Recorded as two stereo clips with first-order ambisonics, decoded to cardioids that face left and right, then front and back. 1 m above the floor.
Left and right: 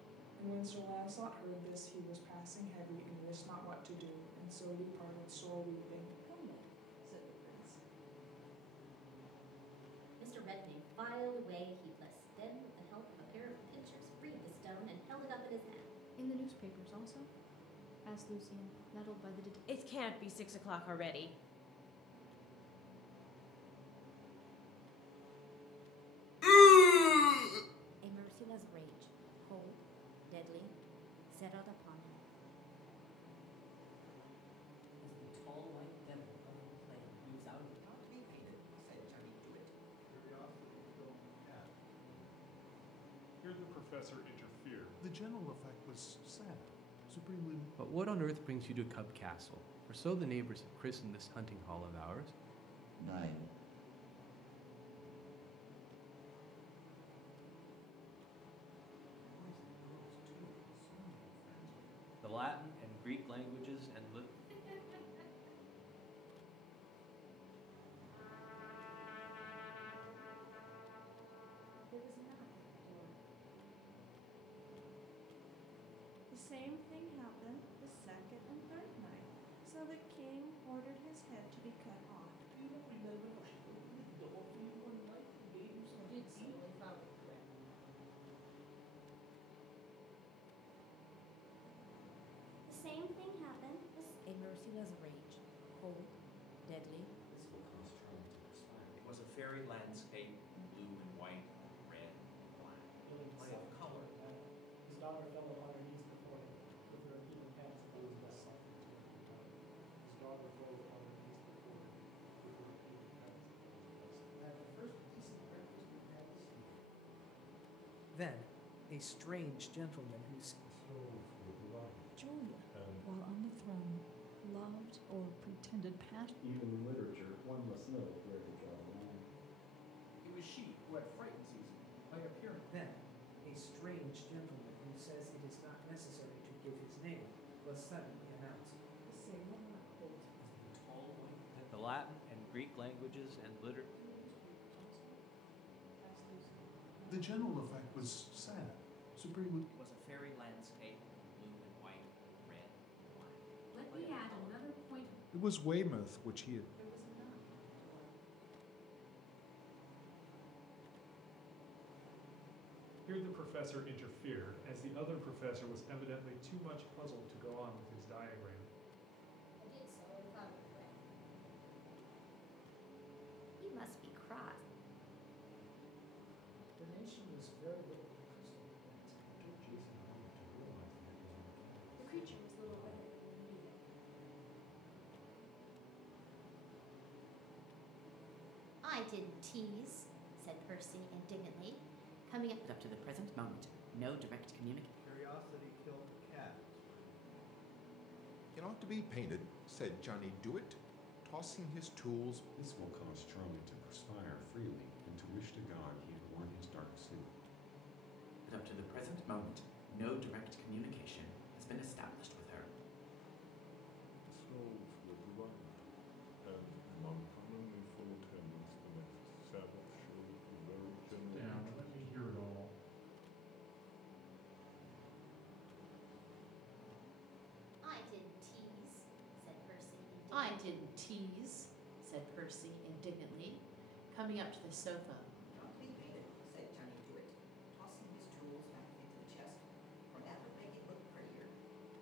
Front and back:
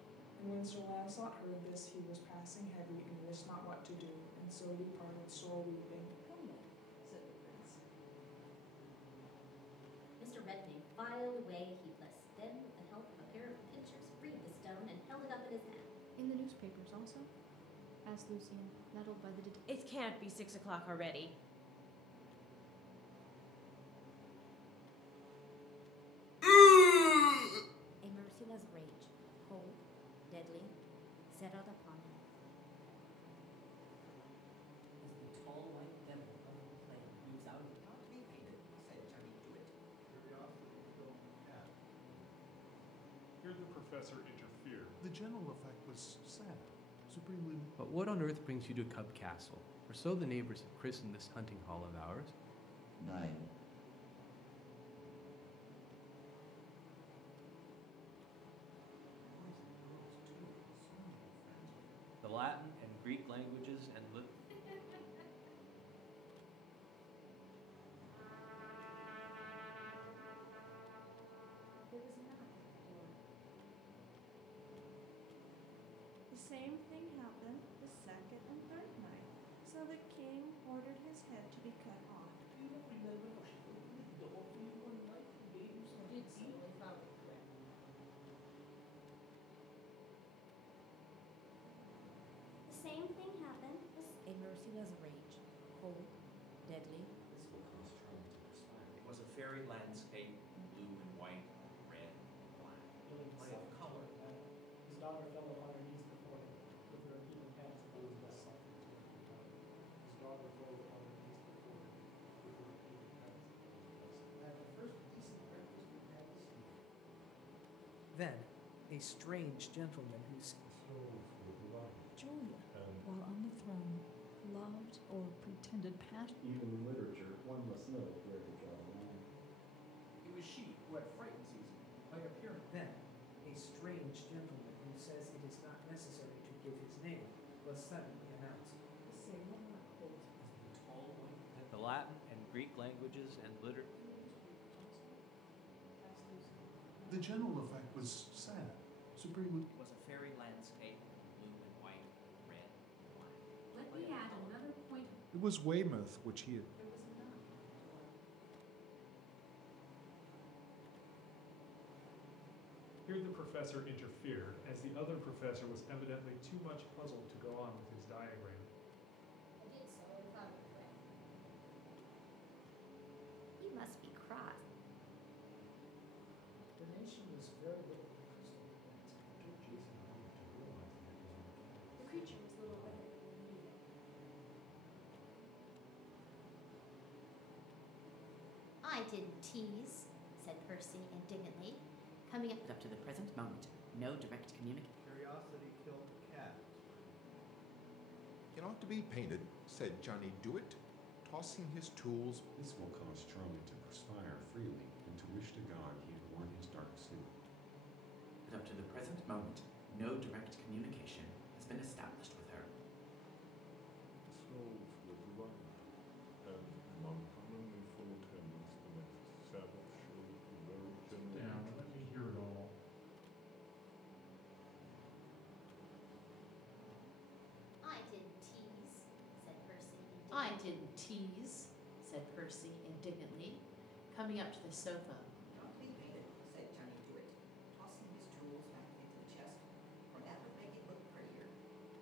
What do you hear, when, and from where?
0.4 s a woman speaking: 50° right, 2.5 m
6.2 s a woman speaking: 60° right, 1.2 m
10.2 s a woman speaking: 70° right, 2.5 m
16.2 s a woman speaking: 170° left, 0.8 m
19.7 s a woman speaking: 85° left, 0.8 m
26.4 s a scream: 45° left, 1.4 m
28.0 s a woman speaking: 80° right, 1.0 m
35.0 s a man speaking: 145° left, 5.5 m
37.8 s a man speaking: 85° right, 3 m
40.0 s a man speaking: 140° left, 4 m
43.4 s a man speaking: 50° left, 1.5 m
45.0 s a man speaking: 70° left, 0.6 m
47.8 s a man speaking: 75° right, 0.5 m
53.0 s a man speaking: 90° right, 1.3 m
59.2 s a man speaking: 155° left, 3 m
62.2 s a man speaking: 175° right, 1.1 m
64.3 s laughter: 10° right, 3.5 m
68.1 s a trumpet: 120° left, 3.5 m
71.9 s a woman speaking: 110° right, 1.3 m
76.3 s a woman speaking: 155° right, 1.6 m
82.5 s a man speaking: 55° right, 2 m
86.0 s a woman speaking: 45° right, 1.7 m
92.7 s a woman speaking: 45° right, 1.1 m
94.3 s a woman speaking: 130° left, 0.9 m
97.3 s a man speaking: 130° left, 4 m
99.0 s a man speaking: 120° left, 2 m
103.1 s a man speaking: 65° right, 4 m
107.9 s a man speaking: 65° right, 3 m
114.3 s a man speaking: 115° left, 4 m
118.1 s a man speaking: 20° left, 0.6 m
120.7 s a man speaking: 170° left, 3.5 m
122.2 s a woman speaking: 60° right, 0.6 m
126.4 s a man speaking: 120° left, 1.8 m
130.2 s a man speaking: 90° left, 1.4 m
132.7 s a man speaking: 45° right, 1.3 m
139.1 s a woman speaking: 50° right, 1.8 m
140.4 s a man speaking: 105° left, 3 m
141.7 s a man speaking: 25° left, 0.7 m
143.9 s a woman speaking: 60° right, 4.5 m
147.1 s a man speaking: 140° left, 1.6 m
149.7 s a man speaking: straight ahead, 1.5 m
153.7 s a woman speaking: 160° left, 5 m
155.3 s a man speaking: 145° left, 0.6 m
156.8 s a woman speaking: 45° right, 3 m
163.1 s a man speaking: 35° right, 1.2 m
169.6 s a woman speaking: 165° left, 4.5 m
173.6 s a woman speaking: 175° right, 1.3 m
176.8 s a man speaking: 25° right, 1.9 m
179.3 s a man speaking: 65° left, 1.8 m
182.0 s a woman speaking: 70° left, 1.7 m
188.8 s a woman speaking: 55° right, 1.4 m
192.6 s a man speaking: 110° right, 1.1 m
195.0 s a man speaking: 110° left, 1.5 m
198.6 s a man speaking: 30° left, 0.8 m
202.6 s a man speaking: 125° left, 1.7 m
208.5 s a man speaking: 95° left, 2 m
214.3 s a man speaking: 85° left, 1.1 m
221.1 s a man speaking: 45° right, 3.5 m
227.8 s a woman speaking: 50° right, 3 m
230.3 s a woman speaking: 60° right, 1.7 m
235.5 s a man speaking: 130° left, 5.5 m